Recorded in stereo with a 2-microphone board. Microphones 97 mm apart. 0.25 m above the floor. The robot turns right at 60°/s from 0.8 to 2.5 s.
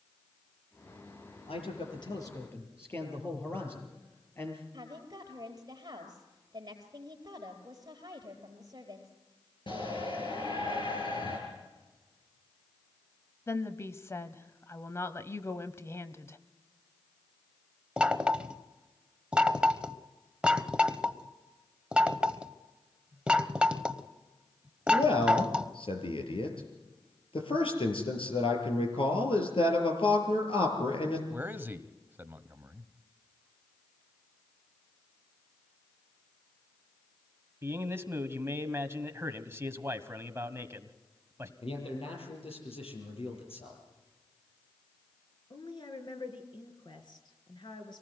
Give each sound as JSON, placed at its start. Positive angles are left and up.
{"t": 1.5, "sound": "a man speaking", "azimuth_deg": 90, "distance_m": 6.5}
{"t": 4.7, "sound": "a woman speaking", "side_deg": -40, "distance_m": 4.5}
{"t": 9.7, "sound": "a shout", "side_deg": 60, "distance_m": 5.5}
{"t": 13.5, "sound": "a woman speaking", "side_deg": 30, "distance_m": 1.1}
{"t": 18.0, "sound": "knocking", "side_deg": -10, "distance_m": 0.9}
{"t": 24.9, "sound": "a man speaking", "side_deg": 70, "distance_m": 5.0}
{"t": 31.3, "sound": "a man speaking", "side_deg": -20, "distance_m": 1.0}
{"t": 37.6, "sound": "a man speaking", "side_deg": -25, "distance_m": 1.3}
{"t": 41.6, "sound": "a man speaking", "side_deg": 80, "distance_m": 7.5}
{"t": 45.5, "sound": "a woman speaking", "side_deg": 50, "distance_m": 3.5}